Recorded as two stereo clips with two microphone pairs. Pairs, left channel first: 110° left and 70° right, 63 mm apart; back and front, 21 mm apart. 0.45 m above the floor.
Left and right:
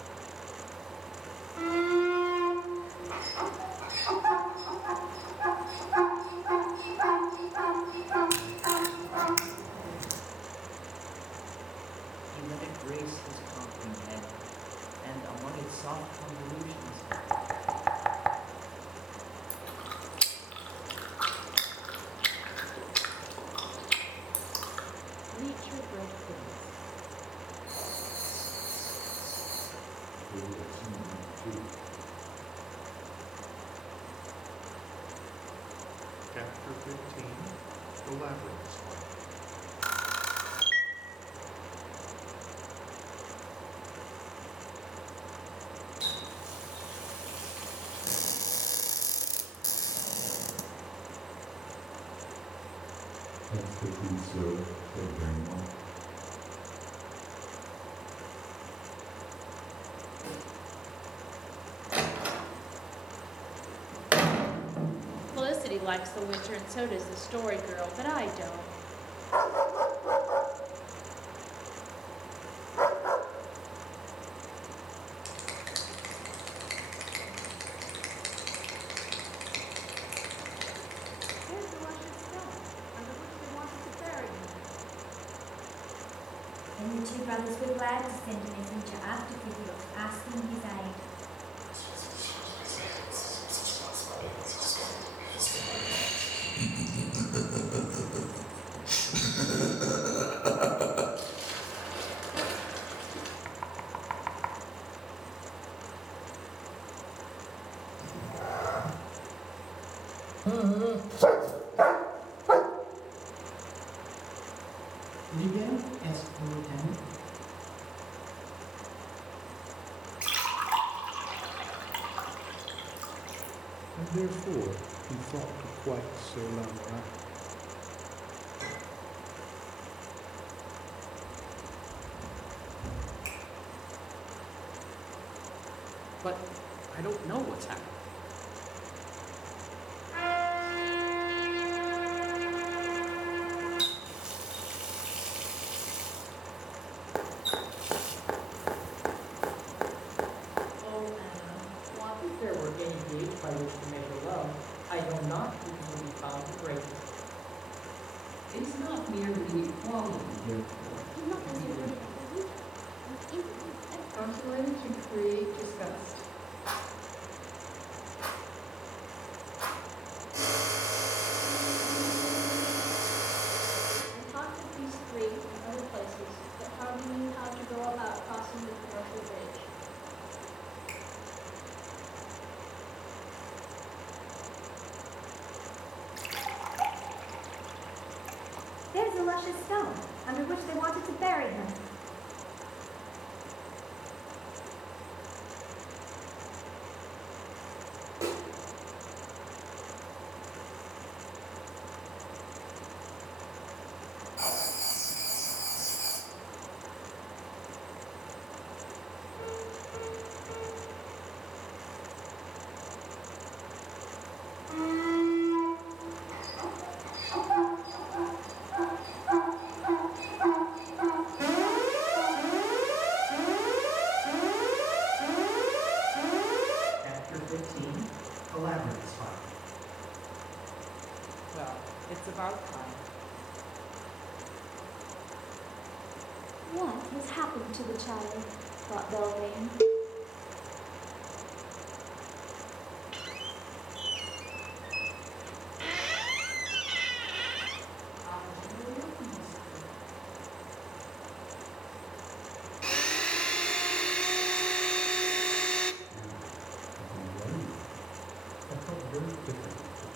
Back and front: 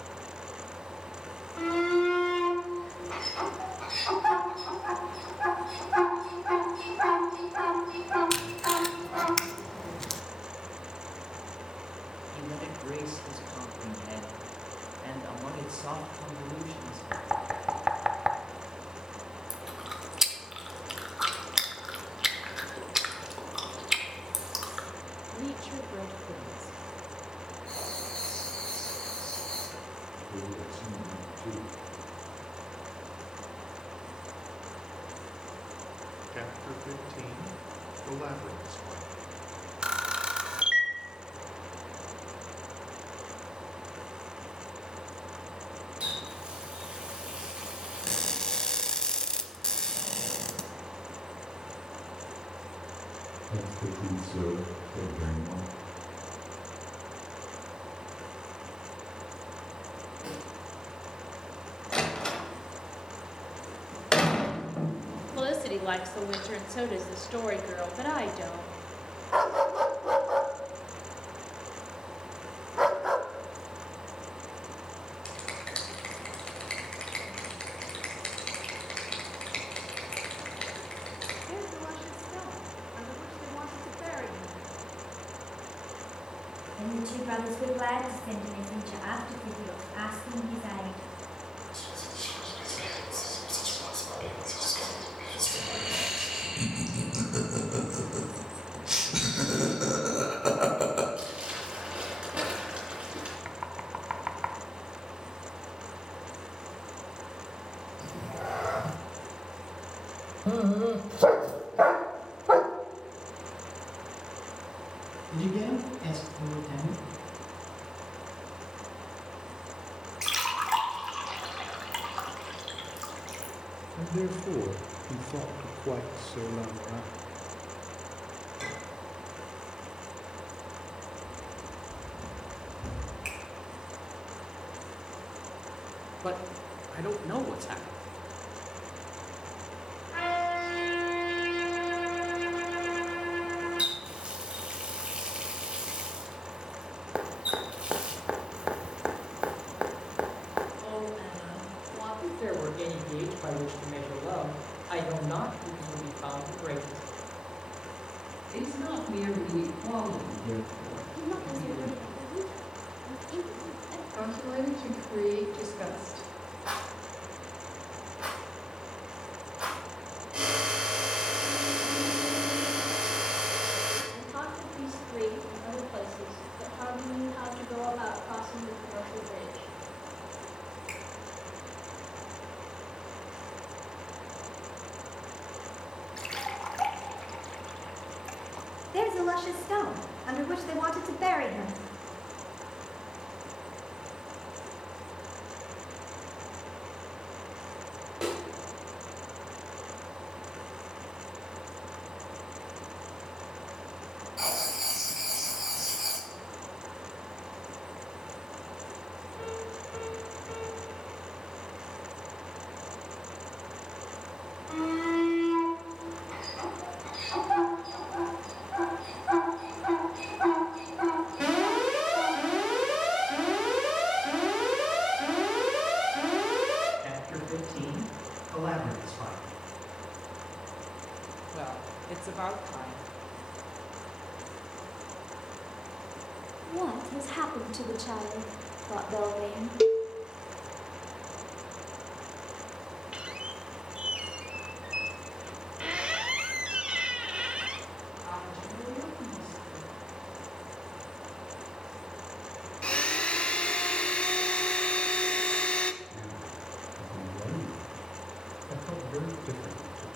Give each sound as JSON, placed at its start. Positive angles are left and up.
{"t": 1.6, "sound": "a shout", "azimuth_deg": -145, "distance_m": 2.5}
{"t": 8.3, "sound": "tape being pulled", "azimuth_deg": -115, "distance_m": 0.5}
{"t": 12.3, "sound": "a man speaking", "azimuth_deg": -5, "distance_m": 1.3}
{"t": 17.1, "sound": "knocking", "azimuth_deg": 30, "distance_m": 0.7}
{"t": 19.5, "sound": "chewing", "azimuth_deg": 55, "distance_m": 1.1}
{"t": 25.3, "sound": "a woman speaking", "azimuth_deg": 80, "distance_m": 0.9}
{"t": 27.7, "sound": "writing", "azimuth_deg": 165, "distance_m": 1.9}
{"t": 30.2, "sound": "a man speaking", "azimuth_deg": 125, "distance_m": 1.0}
{"t": 36.3, "sound": "a man speaking", "azimuth_deg": -15, "distance_m": 1.0}
{"t": 39.8, "sound": "a camera shutter", "azimuth_deg": 35, "distance_m": 0.8}
{"t": 46.0, "sound": "a running tap", "azimuth_deg": 5, "distance_m": 2.5}
{"t": 48.0, "sound": "crushing", "azimuth_deg": 125, "distance_m": 0.9}
{"t": 53.5, "sound": "a man speaking", "azimuth_deg": 30, "distance_m": 4.0}
{"t": 60.2, "sound": "a snare drum", "azimuth_deg": -5, "distance_m": 3.5}
{"t": 61.9, "sound": "a door slam", "azimuth_deg": -135, "distance_m": 1.5}
{"t": 65.3, "sound": "a woman speaking", "azimuth_deg": -175, "distance_m": 0.8}
{"t": 69.3, "sound": "a dog barking", "azimuth_deg": 70, "distance_m": 0.8}
{"t": 75.2, "sound": "a finger snap", "azimuth_deg": -155, "distance_m": 1.8}
{"t": 81.5, "sound": "a woman speaking", "azimuth_deg": 85, "distance_m": 0.9}
{"t": 86.8, "sound": "a woman speaking", "azimuth_deg": 30, "distance_m": 2.5}
{"t": 91.7, "sound": "whispering", "azimuth_deg": -115, "distance_m": 3.0}
{"t": 95.5, "sound": "laughter", "azimuth_deg": 45, "distance_m": 1.8}
{"t": 101.2, "sound": "crumpling", "azimuth_deg": 10, "distance_m": 3.0}
{"t": 103.5, "sound": "knocking", "azimuth_deg": 15, "distance_m": 0.6}
{"t": 108.0, "sound": "a cat meowing", "azimuth_deg": 75, "distance_m": 1.0}
{"t": 110.5, "sound": "a dog barking", "azimuth_deg": 25, "distance_m": 0.8}
{"t": 115.3, "sound": "a man speaking", "azimuth_deg": -130, "distance_m": 4.0}
{"t": 120.2, "sound": "a splash", "azimuth_deg": -35, "distance_m": 1.3}
{"t": 124.0, "sound": "a man speaking", "azimuth_deg": -155, "distance_m": 0.7}
{"t": 128.6, "sound": "a clink", "azimuth_deg": -80, "distance_m": 1.4}
{"t": 131.2, "sound": "running footsteps", "azimuth_deg": -45, "distance_m": 1.9}
{"t": 133.2, "sound": "a finger snap", "azimuth_deg": -55, "distance_m": 2.5}
{"t": 136.2, "sound": "a man speaking", "azimuth_deg": 40, "distance_m": 0.7}
{"t": 140.1, "sound": "a trumpet", "azimuth_deg": 175, "distance_m": 2.0}
{"t": 143.8, "sound": "a running tap", "azimuth_deg": 5, "distance_m": 1.3}
{"t": 147.2, "sound": "dripping", "azimuth_deg": 15, "distance_m": 0.5}
{"t": 150.8, "sound": "a woman speaking", "azimuth_deg": -120, "distance_m": 1.3}
{"t": 152.2, "sound": "a woman speaking", "azimuth_deg": 130, "distance_m": 1.6}
{"t": 158.5, "sound": "a woman speaking", "azimuth_deg": 25, "distance_m": 4.0}
{"t": 161.1, "sound": "a woman speaking", "azimuth_deg": 0, "distance_m": 0.7}
{"t": 164.2, "sound": "a woman speaking", "azimuth_deg": 50, "distance_m": 1.7}
{"t": 166.7, "sound": "a rattle", "azimuth_deg": 35, "distance_m": 3.5}
{"t": 170.3, "sound": "a drill", "azimuth_deg": -40, "distance_m": 4.0}
{"t": 174.1, "sound": "a woman speaking", "azimuth_deg": 35, "distance_m": 2.0}
{"t": 180.9, "sound": "a finger snap", "azimuth_deg": 35, "distance_m": 3.5}
{"t": 186.2, "sound": "a splash", "azimuth_deg": -160, "distance_m": 0.7}
{"t": 188.9, "sound": "a woman speaking", "azimuth_deg": 95, "distance_m": 1.0}
{"t": 198.2, "sound": "a snare drum", "azimuth_deg": -60, "distance_m": 2.0}
{"t": 204.4, "sound": "writing", "azimuth_deg": 70, "distance_m": 1.8}
{"t": 209.4, "sound": "a piano", "azimuth_deg": 150, "distance_m": 1.6}
{"t": 214.7, "sound": "a shout", "azimuth_deg": -110, "distance_m": 2.5}
{"t": 221.4, "sound": "an alarm", "azimuth_deg": -40, "distance_m": 4.0}
{"t": 227.0, "sound": "a man speaking", "azimuth_deg": -30, "distance_m": 4.5}
{"t": 231.5, "sound": "a woman speaking", "azimuth_deg": 130, "distance_m": 0.8}
{"t": 236.7, "sound": "a woman speaking", "azimuth_deg": 105, "distance_m": 0.8}
{"t": 239.8, "sound": "a cowbell", "azimuth_deg": 70, "distance_m": 0.6}
{"t": 243.1, "sound": "a squeak", "azimuth_deg": 10, "distance_m": 0.5}
{"t": 248.2, "sound": "a woman speaking", "azimuth_deg": 145, "distance_m": 3.0}
{"t": 252.8, "sound": "a blender", "azimuth_deg": 180, "distance_m": 0.5}
{"t": 256.0, "sound": "a man speaking", "azimuth_deg": 90, "distance_m": 1.5}